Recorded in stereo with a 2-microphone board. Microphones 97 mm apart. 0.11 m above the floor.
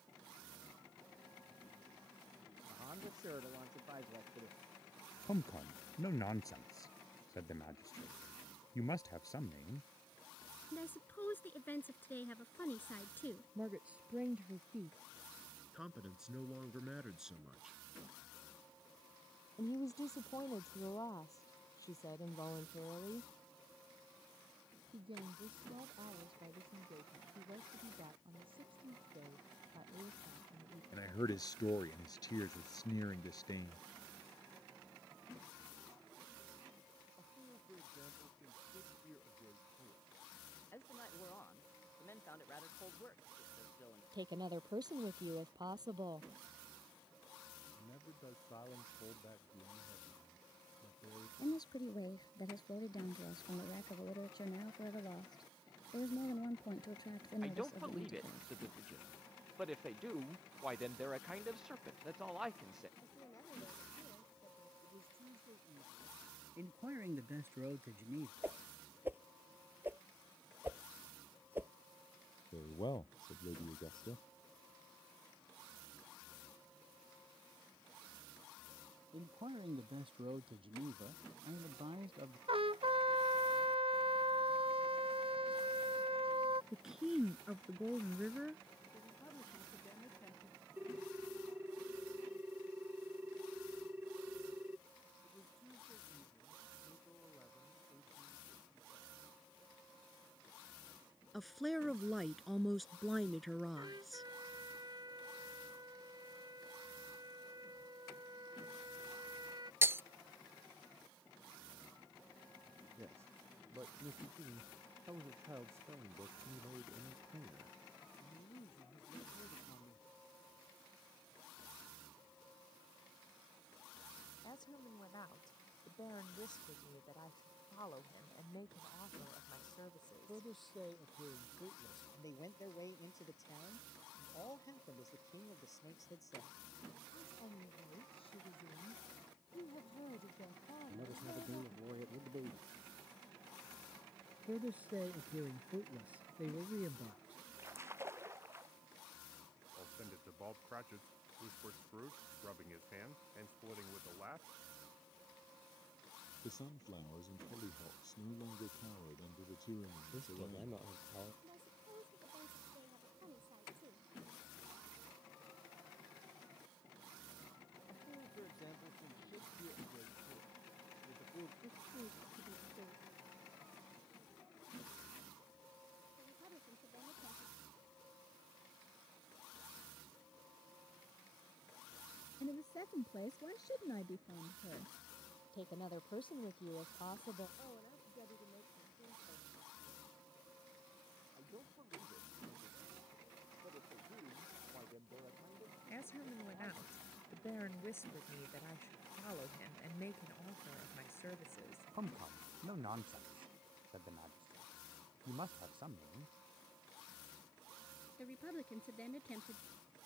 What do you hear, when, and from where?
2.7 s a man speaking: 40° right (ahead or behind)
5.3 s a man speaking: 40° left (ahead or behind)
10.7 s a woman speaking: 20° left (ahead or behind)
13.6 s a woman speaking: 15° right (ahead or behind)
15.7 s a man speaking: 5° right (ahead or behind)
19.6 s a woman speaking: 35° left (ahead or behind)
24.9 s a woman speaking: 65° right (ahead or behind)
30.9 s a man speaking: 45° left (ahead or behind)
37.2 s a man speaking: centre (ahead or behind)
40.7 s a man speaking: 25° left (ahead or behind)
44.1 s a woman speaking: 45° right (ahead or behind)
47.8 s a man speaking: 40° left (ahead or behind)
51.4 s a woman speaking: 45° left (ahead or behind)
57.4 s a man speaking: 5° right (ahead or behind)
63.0 s a woman speaking: 35° left (ahead or behind)
64.8 s a man speaking: 75° right (ahead or behind)
66.6 s a man speaking: 25° right (ahead or behind)
68.4 s a whoosh: 20° right (ahead or behind)
72.5 s a man speaking: 50° left (ahead or behind)
79.1 s a man speaking: 65° right (ahead or behind)
82.5 s a trumpet: 75° right (ahead or behind)
86.7 s a woman speaking: 5° right (ahead or behind)
88.9 s a woman speaking: 25° left (ahead or behind)
90.8 s a ringtone: 20° right (ahead or behind)
95.2 s a man speaking: 5° left (ahead or behind)
101.3 s a woman speaking: centre (ahead or behind)
103.8 s a trumpet: 45° right (ahead or behind)
109.8 s breaking glass: 25° right (ahead or behind)
113.0 s a man speaking: 25° right (ahead or behind)
118.2 s a man speaking: 80° left
124.4 s a woman speaking: 45° left (ahead or behind)
130.3 s a man speaking: centre (ahead or behind)
132.1 s a man speaking: 35° left (ahead or behind)
137.1 s a woman speaking: 70° left (ahead or behind)
140.9 s a man speaking: 55° right (ahead or behind)
144.5 s a man speaking: 15° right (ahead or behind)
147.6 s a splash: 30° right (ahead or behind)
149.8 s a man speaking: 20° right (ahead or behind)
156.4 s a man speaking: 45° left (ahead or behind)
160.1 s a man speaking: centre (ahead or behind)
161.4 s a woman speaking: 60° right (ahead or behind)
167.9 s a man speaking: 40° left (ahead or behind)
171.6 s a woman speaking: 30° right (ahead or behind)
176.2 s a woman speaking: 35° right (ahead or behind)
182.4 s a woman speaking: 45° left (ahead or behind)
185.5 s a woman speaking: 60° left (ahead or behind)
187.6 s a woman speaking: 55° left (ahead or behind)
191.3 s a man speaking: 55° right (ahead or behind)
195.9 s a woman speaking: 25° left (ahead or behind)
201.9 s a man speaking: 60° right (ahead or behind)
208.2 s a woman speaking: 15° left (ahead or behind)